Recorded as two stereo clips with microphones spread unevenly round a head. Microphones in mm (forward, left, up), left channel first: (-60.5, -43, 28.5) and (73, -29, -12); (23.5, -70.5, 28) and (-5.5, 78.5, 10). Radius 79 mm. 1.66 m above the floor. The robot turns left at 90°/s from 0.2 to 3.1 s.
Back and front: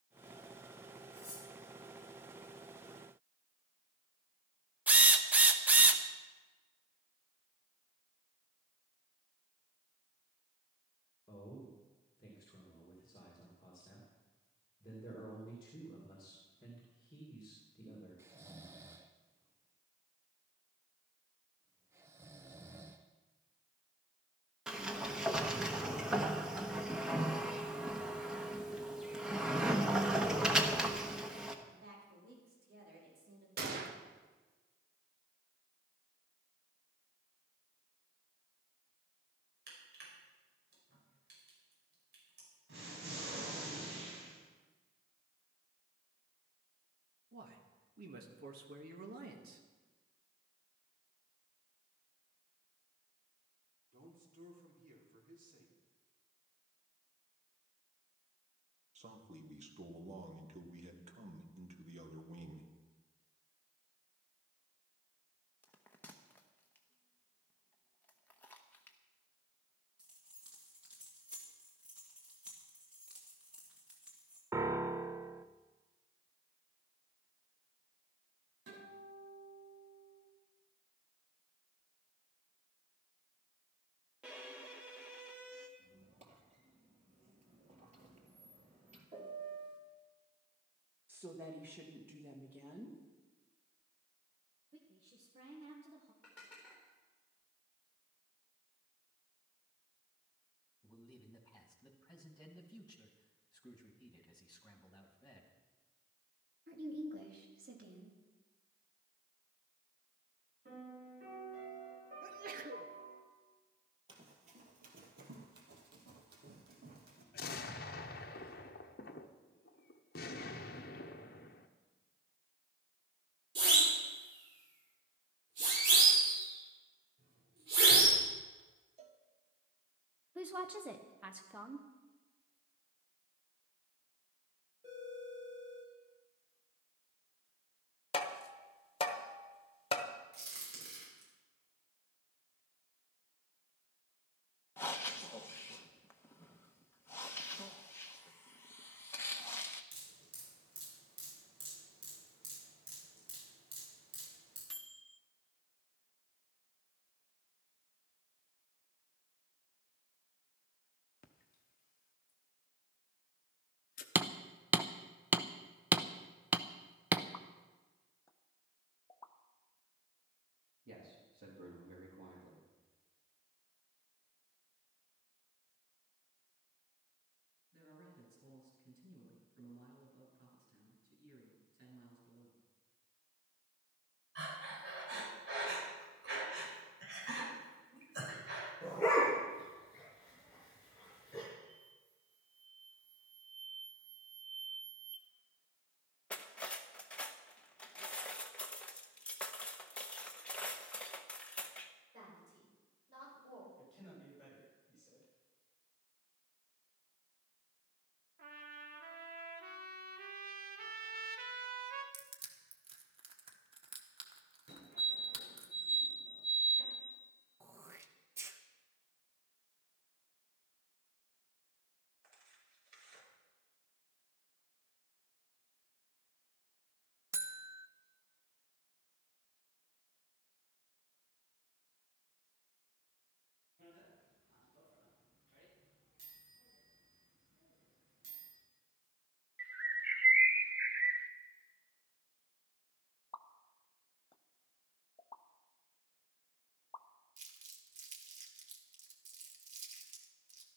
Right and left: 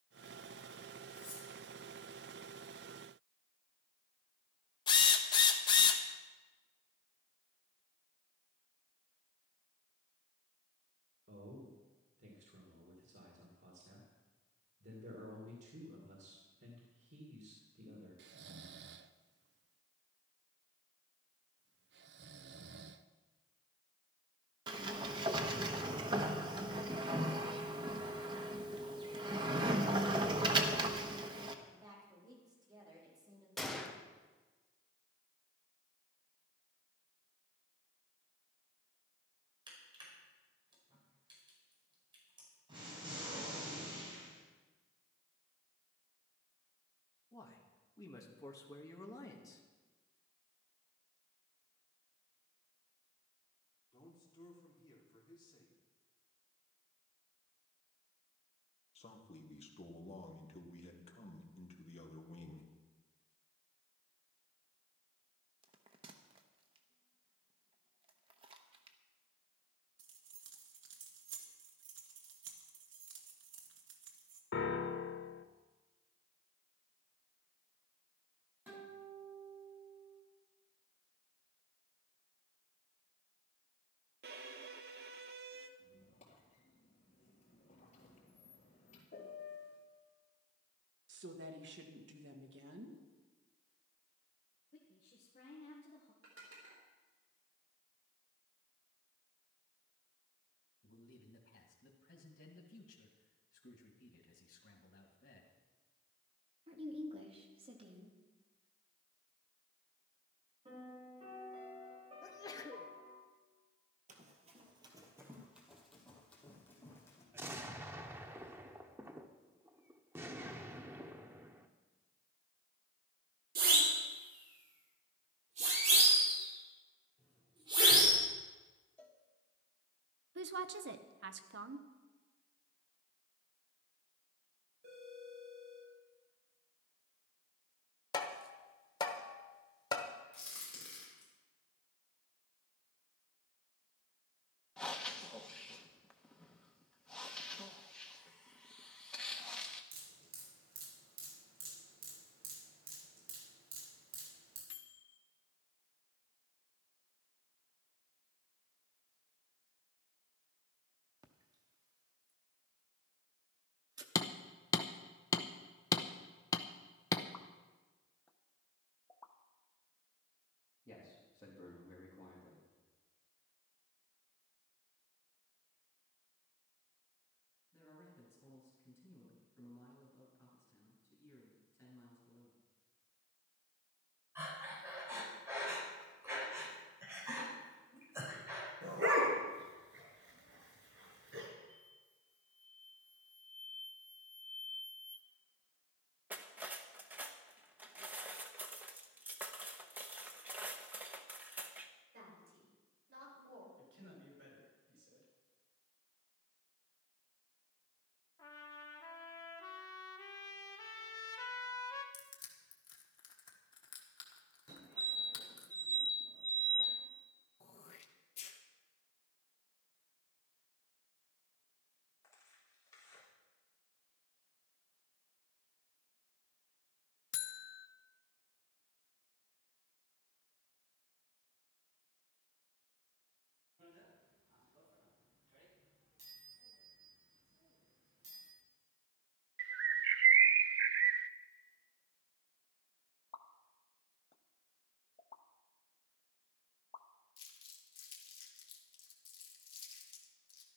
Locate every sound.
1.1 s cutlery clinking: 125° right, 9 m; by 1.4 s 155° right, 9 m
4.9 s a drill: 90° right, 1.0 m
11.3 s a man speaking: 120° left, 2.5 m
18.2 s snoring: 90° left, 0.6 m
24.7 s a sliding door: 130° left, 1.0 m
31.6 s a woman speaking: 35° left, 4.5 m
33.6 s a gunshot: 10° left, 1.7 m
39.7 s crushing: 40° left, 5 m
42.7 s an explosion: 40° left, 5.5 m
47.3 s a man speaking: 10° right, 1.7 m
53.9 s a man speaking: 15° right, 3.5 m
59.0 s a man speaking: 30° right, 2 m
65.6 s a bell: 150° left, 0.9 m
70.0 s keys jangling: 95° left, 1.7 m
74.5 s a piano: 65° right, 0.8 m
78.7 s a guitar: 20° left, 7.5 m
84.2 s a violin: 105° left, 1.1 m
85.8 s a squeak: 40° right, 3.5 m
89.1 s a piano: 50° right, 3 m
91.1 s a woman speaking: 90° left, 2.0 m
94.7 s a woman speaking: 35° right, 2.0 m
96.2 s dishes clattering: 110° left, 3.5 m
100.8 s a man speaking: 105° right, 1.9 m
106.7 s a woman speaking: 45° left, 2.5 m
110.7 s a piano: 45° left, 5 m
112.2 s a sneeze: 10° right, 1.3 m
114.1 s running footsteps: 75° left, 2 m; by 117.2 s 10° right, 4.5 m
117.3 s an explosion: straight behind, 0.9 m
123.5 s a siren: 70° left, 4.5 m; by 128.2 s 35° left, 4.5 m
127.2 s a doorbell: 20° left, 7.5 m
129.0 s a cowbell: 15° right, 1.3 m
130.3 s a woman speaking: 90° left, 1.0 m
134.8 s a phone ringing: 75° left, 6.5 m
138.1 s tapping: 140° right, 1.1 m
140.3 s a crack: 5° left, 6 m
144.8 s breathing: 150° right, 0.9 m
149.9 s dripping: 70° left, 5.5 m
154.7 s a microwave: 95° right, 0.6 m
161.2 s a splash: 170° left, 0.8 m
164.2 s hammering: 90° right, 0.6 m
167.3 s a pop: 145° right, 0.7 m
170.8 s a man speaking: 10° right, 3.5 m
177.7 s a man speaking: 5° right, 8.5 m
184.3 s breathing: 25° left, 4.5 m
188.8 s a dog barking: 115° left, 6.5 m
191.7 s an explosion: 10° right, 0.6 m
196.3 s cutlery clinking: 175° right, 0.8 m
202.1 s a woman speaking: 75° left, 7 m
203.8 s a man speaking: 100° left, 8 m
208.4 s a trumpet: 15° right, 1.4 m
212.1 s crushing: 45° right, 1.4 m
214.7 s a fire alarm: 40° left, 9 m
217.6 s throat clearing: 75° right, 1.0 m
222.2 s tearing paper: 10° right, 4 m
227.3 s a buzzer: 65° right, 0.7 m
233.8 s a bicycle bell: 50° left, 9.5 m
239.6 s a bird: 95° left, 0.5 m
243.3 s a pop: 130° right, 0.6 m
247.4 s crumpling: 30° right, 2 m